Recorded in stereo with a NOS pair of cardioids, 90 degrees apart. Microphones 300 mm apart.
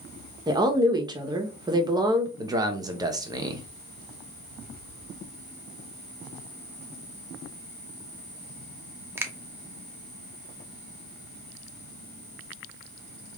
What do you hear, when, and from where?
0.5 s a woman speaking: 15° right, 0.9 m
2.4 s a man speaking: 15° right, 0.8 m
9.2 s a finger snap: 10° right, 0.6 m